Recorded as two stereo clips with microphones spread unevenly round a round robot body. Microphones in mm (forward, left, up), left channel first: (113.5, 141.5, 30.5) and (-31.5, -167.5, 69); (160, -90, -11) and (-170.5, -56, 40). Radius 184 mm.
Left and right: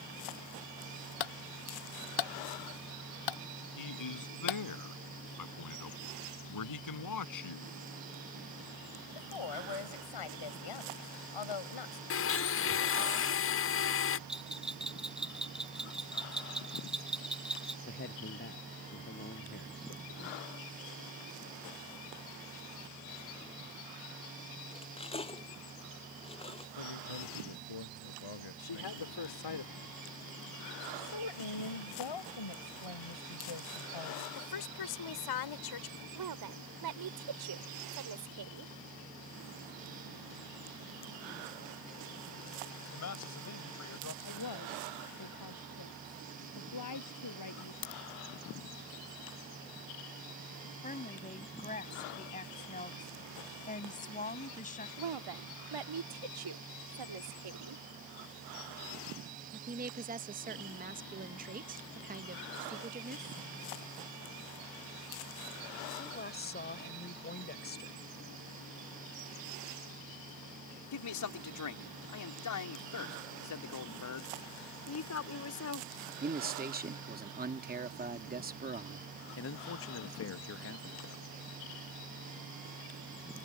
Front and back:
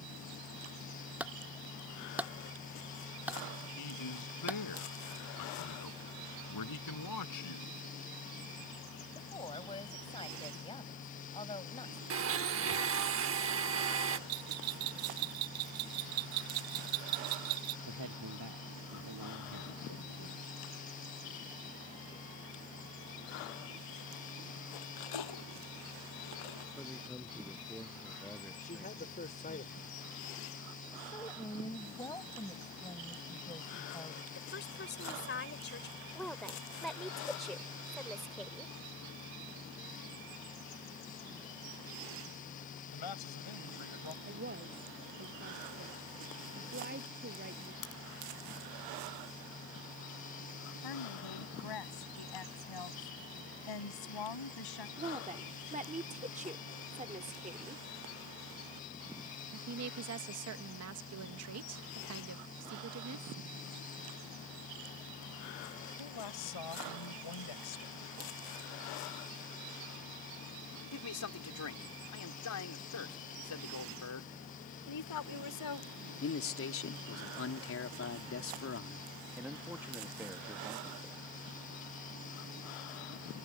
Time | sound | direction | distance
1.2 | a clunk | 90° left | ?
3.8 | a man speaking | 35° left | ?
9.2 | a woman speaking | 70° left | ?
12.1 | a blender | 115° left | ?
14.3 | a bell | 155° left | ?
17.9 | a man speaking | 130° left | ?
24.7 | cutlery clinking | 10° right | ?
26.8 | a man speaking | 80° left | ?
28.6 | a man speaking | 65° left | ?
31.0 | a woman speaking | 75° left | ?
34.4 | a woman speaking | 55° left | ?
36.1 | a woman speaking | 95° right | ?
42.9 | a man speaking | 25° left | ?
44.2 | a woman speaking | 110° left | ?
47.8 | a crack | 50° left | ?
50.8 | a woman speaking | 5° right | ?
55.0 | a woman speaking | 115° right | ?
59.5 | a woman speaking | 175° right | ?
66.0 | a woman speaking | 5° left | ?
70.9 | a man speaking | 35° left | ?
74.9 | a woman speaking | 25° left | ?
76.2 | a man speaking | 50° right | ?
79.4 | a man speaking | 80° left | ?